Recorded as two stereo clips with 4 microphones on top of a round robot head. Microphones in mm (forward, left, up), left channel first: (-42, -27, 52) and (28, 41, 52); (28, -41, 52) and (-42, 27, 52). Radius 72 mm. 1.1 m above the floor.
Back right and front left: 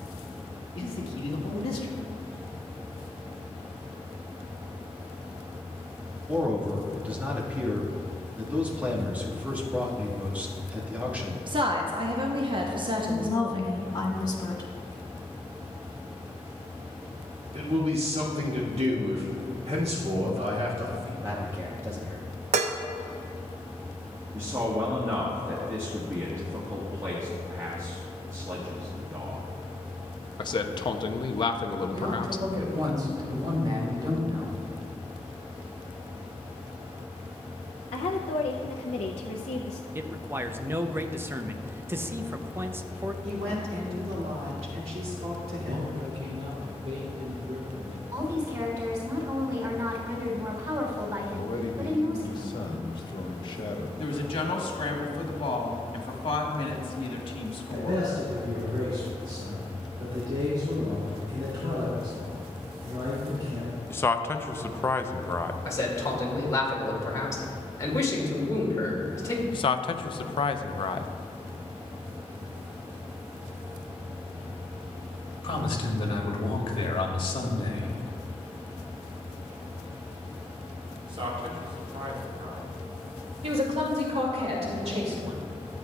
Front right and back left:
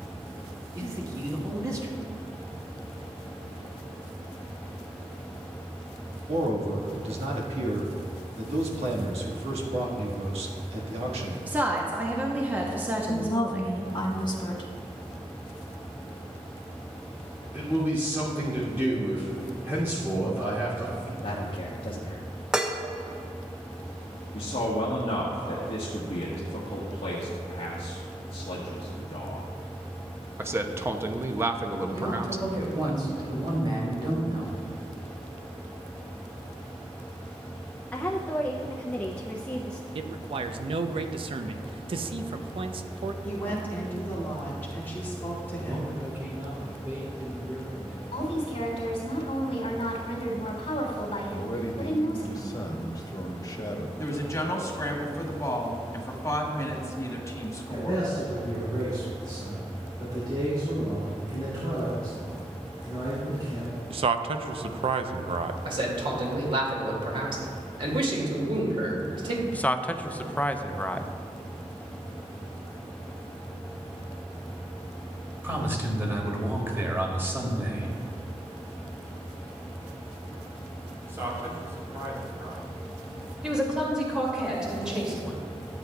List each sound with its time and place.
0.8 s a man speaking: 170° right, 1.9 m
6.3 s a man speaking: 120° left, 1.6 m
11.5 s a woman speaking: 65° left, 0.8 m
13.1 s a woman speaking: 85° right, 1.3 m
17.5 s a man speaking: 65° left, 2.5 m
21.2 s a man speaking: 20° right, 0.8 m
22.5 s dishes clattering: 55° left, 0.5 m
24.3 s a man speaking: 20° right, 1.3 m
30.4 s a man speaking: 165° right, 0.6 m
31.9 s a man speaking: 90° left, 2.5 m
37.9 s a woman speaking: 120° right, 0.5 m
40.0 s a man speaking: 110° left, 0.6 m
43.2 s a woman speaking: 30° left, 2.5 m
45.6 s a man speaking: 65° left, 2.5 m
48.1 s a woman speaking: 10° right, 3 m
51.3 s a man speaking: 95° right, 1.1 m
54.0 s a woman speaking: 105° right, 1.3 m
57.7 s a man speaking: 85° left, 2.5 m
63.9 s a man speaking: 160° left, 0.6 m
65.7 s a man speaking: 165° left, 2 m
69.5 s a man speaking: 115° right, 0.6 m
75.4 s a man speaking: 160° right, 1.8 m
81.0 s a man speaking: 70° left, 2.5 m
83.4 s a woman speaking: 55° left, 2.5 m